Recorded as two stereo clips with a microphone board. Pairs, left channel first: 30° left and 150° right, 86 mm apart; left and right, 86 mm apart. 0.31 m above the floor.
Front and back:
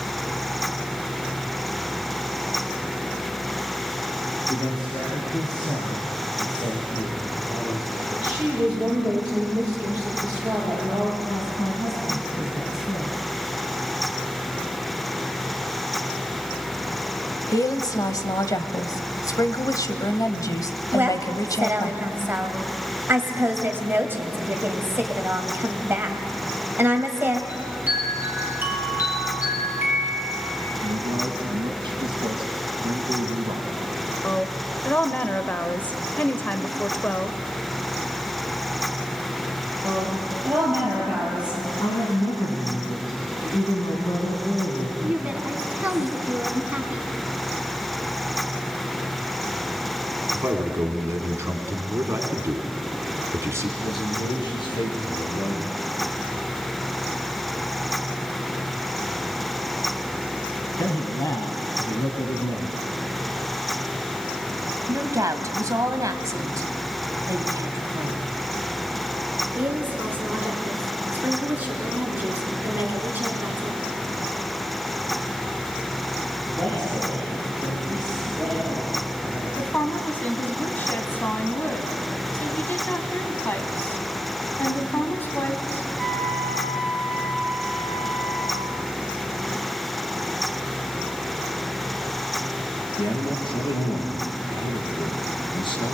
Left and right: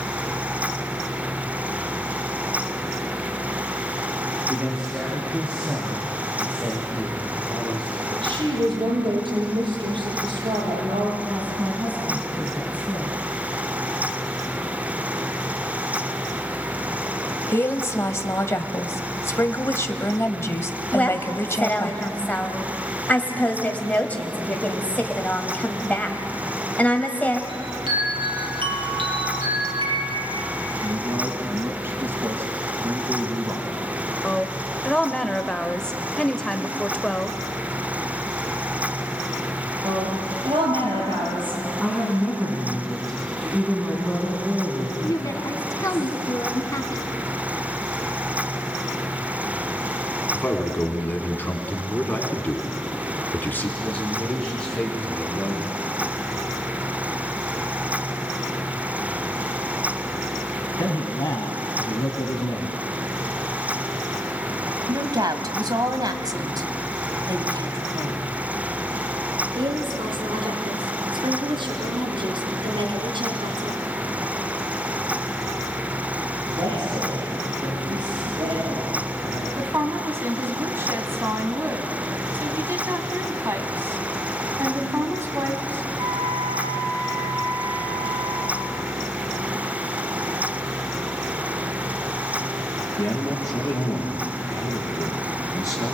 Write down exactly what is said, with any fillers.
She was one day told Muslims to describe that Lord asked my husband if that's here. Peel and slice large apples, sprinkle with sugar and lemon juice, and well, make a rich egg. Well, said Ellen unsourly, I suppose there's no chance of your getting sick of it all and coming back. And I must say... Oh, at all manner of hours, any time before twelve. Oh, at all manner of hours, I have never been even my brother earlier. You better tell me if you're unhappy. If I were to go and live in Comptonwood, I could do it. But you see, Cousin Rose is taking the right. Doesn't laugh as you look at his name. No doubt it was all an accident. Really slice large apples, sprinkle with sugar and lemon juice, and make a rich egg batter. The farmer was in his woodshed sawing wood, so he did not hear the pipes. And the farmer's wife was... The animal shut it home.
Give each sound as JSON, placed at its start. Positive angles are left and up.
{"t": 4.5, "sound": "a man speaking", "azimuth_deg": -10, "distance_m": 5.0}
{"t": 8.1, "sound": "a woman speaking", "azimuth_deg": -75, "distance_m": 9.0}
{"t": 11.3, "sound": "a woman speaking", "azimuth_deg": -20, "distance_m": 3.0}
{"t": 17.5, "sound": "a woman speaking", "azimuth_deg": 45, "distance_m": 1.4}
{"t": 20.9, "sound": "a woman speaking", "azimuth_deg": 155, "distance_m": 1.8}
{"t": 27.5, "sound": "a chime", "azimuth_deg": -80, "distance_m": 4.5}
{"t": 30.8, "sound": "a man speaking", "azimuth_deg": -145, "distance_m": 2.0}
{"t": 34.2, "sound": "a woman speaking", "azimuth_deg": 25, "distance_m": 0.9}
{"t": 39.8, "sound": "a woman speaking", "azimuth_deg": -75, "distance_m": 8.5}
{"t": 41.8, "sound": "a woman speaking", "azimuth_deg": 5, "distance_m": 4.0}
{"t": 45.0, "sound": "a woman speaking", "azimuth_deg": 140, "distance_m": 2.5}
{"t": 50.3, "sound": "a man speaking", "azimuth_deg": 155, "distance_m": 3.0}
{"t": 53.8, "sound": "a man speaking", "azimuth_deg": 10, "distance_m": 5.5}
{"t": 60.8, "sound": "a man speaking", "azimuth_deg": 65, "distance_m": 1.8}
{"t": 64.9, "sound": "a woman speaking", "azimuth_deg": -110, "distance_m": 1.6}
{"t": 69.5, "sound": "a woman speaking", "azimuth_deg": -80, "distance_m": 4.0}
{"t": 76.5, "sound": "a man speaking", "azimuth_deg": -50, "distance_m": 9.5}
{"t": 79.6, "sound": "a woman speaking", "azimuth_deg": -35, "distance_m": 2.0}
{"t": 86.0, "sound": "a flute", "azimuth_deg": -60, "distance_m": 3.0}
{"t": 93.0, "sound": "a man speaking", "azimuth_deg": 40, "distance_m": 6.0}